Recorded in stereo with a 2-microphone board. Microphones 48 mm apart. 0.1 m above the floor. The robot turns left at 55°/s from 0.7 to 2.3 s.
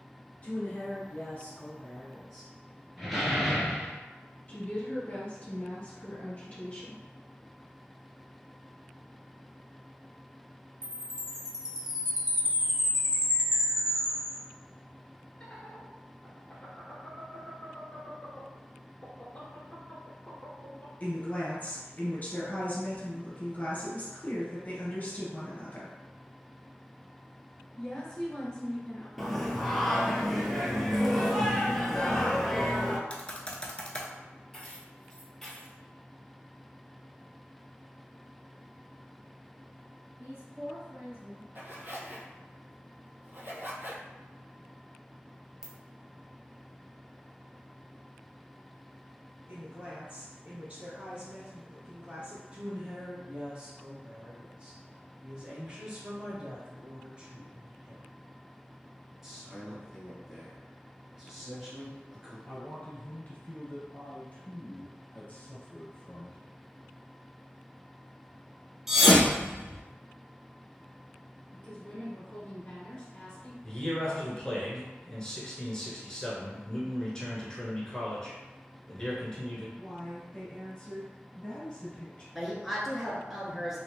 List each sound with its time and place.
0.4 s a woman speaking: 30° left (ahead or behind), 1.8 m; by 2.5 s centre (ahead or behind), 1.8 m
3.0 s a door slam: 5° right (ahead or behind), 1.1 m
4.5 s a woman speaking: 20° left (ahead or behind), 1.7 m
10.8 s a chime: 15° right (ahead or behind), 0.9 m
15.4 s laughter: 20° left (ahead or behind), 1.3 m
21.0 s a woman speaking: 35° left (ahead or behind), 1.3 m
27.8 s a woman speaking: 15° left (ahead or behind), 1.3 m
29.2 s singing: 5° left (ahead or behind), 0.6 m
33.1 s typing on a keyboard: 20° left (ahead or behind), 0.7 m
34.5 s keys jangling: 10° left (ahead or behind), 1.2 m
40.2 s a woman speaking: 35° right (ahead or behind), 1.9 m
41.5 s a zipper: 45° right (ahead or behind), 0.7 m
45.6 s a ringtone: 15° right (ahead or behind), 1.0 m
49.5 s a woman speaking: 30° right (ahead or behind), 1.6 m
52.5 s a woman speaking: 20° right (ahead or behind), 2.0 m
59.2 s a man speaking: 5° right (ahead or behind), 1.6 m
62.5 s a man speaking: 35° left (ahead or behind), 1.4 m
68.9 s a thud: 5° right (ahead or behind), 1.1 m
71.5 s a woman speaking: 20° left (ahead or behind), 1.2 m
73.6 s a man speaking: 15° left (ahead or behind), 1.5 m
79.8 s a woman speaking: 15° left (ahead or behind), 1.8 m
82.3 s a woman speaking: centre (ahead or behind), 1.1 m